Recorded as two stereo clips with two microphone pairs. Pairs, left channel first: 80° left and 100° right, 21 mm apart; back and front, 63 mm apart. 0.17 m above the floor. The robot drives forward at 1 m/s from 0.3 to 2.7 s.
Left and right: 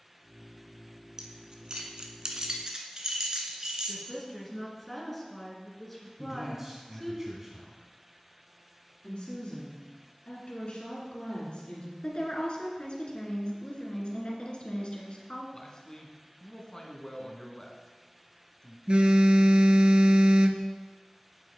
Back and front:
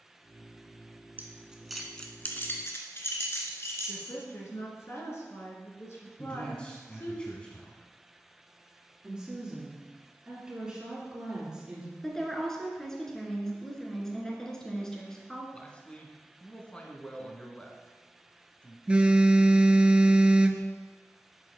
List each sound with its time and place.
1.2 s keys jangling: 50° right, 1.1 m; by 4.0 s 145° right, 1.4 m
3.9 s a woman speaking: 165° left, 2.0 m
6.2 s a man speaking: 135° right, 1.2 m
9.0 s a woman speaking: 70° left, 2.5 m
12.0 s a woman speaking: 100° left, 1.7 m
15.5 s a man speaking: 120° left, 1.2 m
18.9 s a phone buzzing: 70° right, 0.5 m